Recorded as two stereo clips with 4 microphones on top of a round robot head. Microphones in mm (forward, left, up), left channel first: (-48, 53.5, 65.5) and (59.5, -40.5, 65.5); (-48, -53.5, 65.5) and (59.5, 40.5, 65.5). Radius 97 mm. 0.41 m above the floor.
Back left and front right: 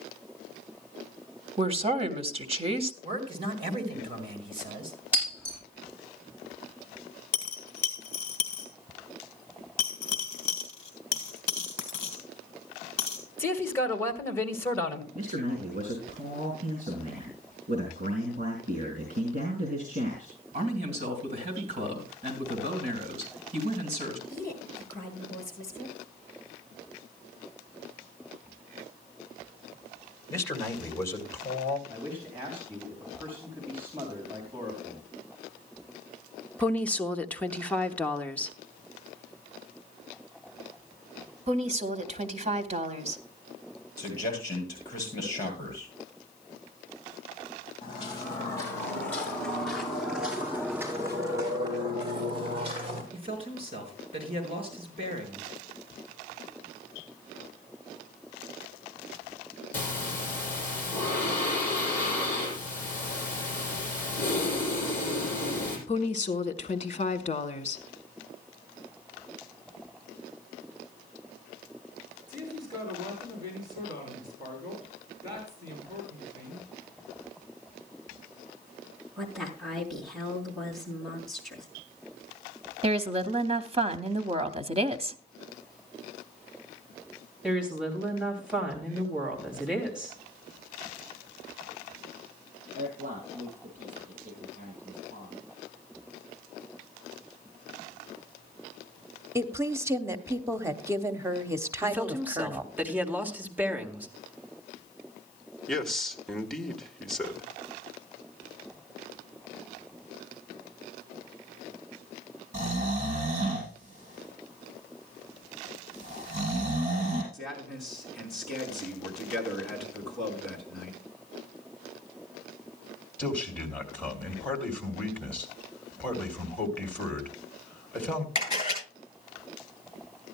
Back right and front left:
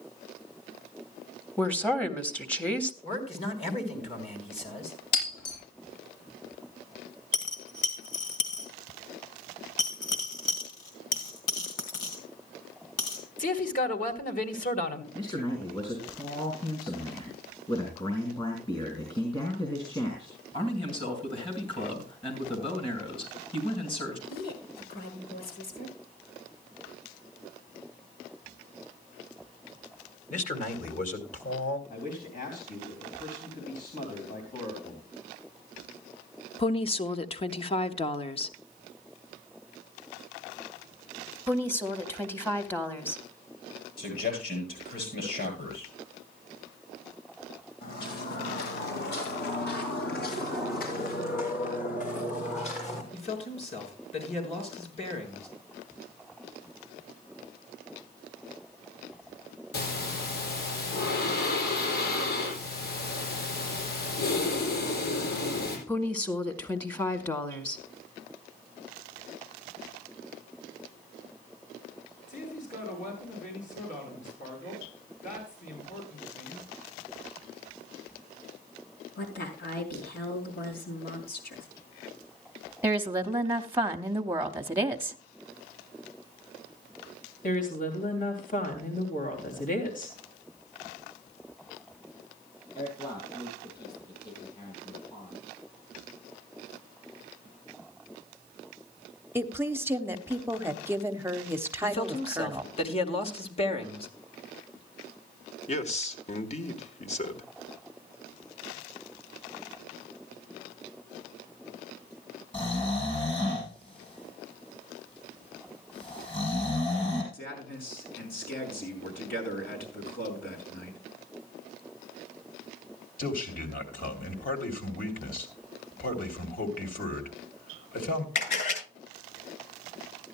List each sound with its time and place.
1.6 s a woman speaking: 60° right, 1.7 m
3.0 s a man speaking: 95° right, 4 m
5.1 s breaking glass: 120° right, 7 m
7.3 s a dropped coin: 175° right, 1.9 m
13.4 s a man speaking: 150° right, 2 m
15.2 s a man speaking: 80° right, 5 m
20.5 s a man speaking: 85° right, 5 m
24.3 s a woman speaking: 150° right, 7.5 m
30.3 s a man speaking: 150° right, 2.5 m
31.9 s a man speaking: 115° right, 4 m
36.6 s a woman speaking: 145° right, 1.1 m
41.5 s a woman speaking: 65° right, 1.9 m
44.0 s a man speaking: 155° right, 9 m
47.8 s footsteps: 160° right, 4.5 m; by 53.0 s 95° right, 5.5 m
53.1 s a man speaking: 90° right, 5.5 m
59.7 s breathing: 145° right, 6.5 m
65.9 s a woman speaking: 165° left, 1.5 m
72.3 s a man speaking: 105° right, 8.5 m
79.2 s a woman speaking: 135° right, 4.5 m
82.8 s a woman speaking: 25° right, 1.0 m
87.4 s a woman speaking: 125° right, 3 m
92.8 s a man speaking: 75° right, 10 m
99.3 s a woman speaking: 5° right, 1.2 m
101.8 s a man speaking: 115° right, 1.9 m
105.7 s a man speaking: 135° right, 1.7 m
112.5 s snoring: 85° right, 6 m
117.3 s a man speaking: 135° right, 6 m
123.2 s a man speaking: 140° right, 3.5 m
128.3 s a camera shutter: 170° right, 8 m